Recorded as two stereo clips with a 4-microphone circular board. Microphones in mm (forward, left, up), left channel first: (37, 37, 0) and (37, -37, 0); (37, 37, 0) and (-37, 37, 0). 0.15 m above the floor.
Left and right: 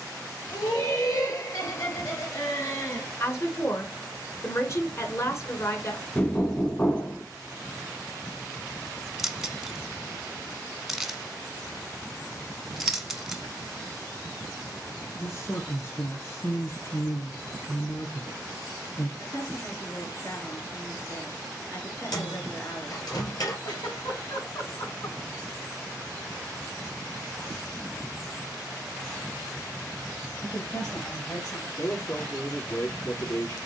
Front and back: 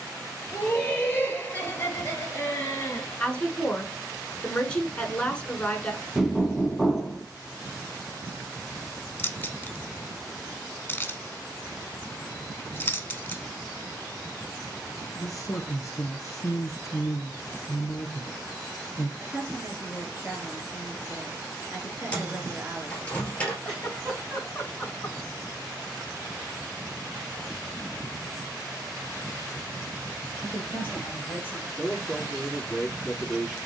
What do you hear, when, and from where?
0.5 s laughter: 70° left, 4 m; by 3.1 s 50° left, 3 m
3.2 s a woman speaking: 65° left, 1.7 m
6.2 s knocking: 95° left, 0.8 m
9.2 s keys jangling: 5° right, 0.8 m
15.2 s a man speaking: 40° left, 3.5 m
19.2 s a woman speaking: 120° left, 2.5 m
22.1 s a microwave: 70° left, 2.5 m
23.6 s a giggle: 80° left, 4.5 m
30.4 s a woman speaking: 60° left, 3.5 m
31.8 s a man speaking: 95° left, 4 m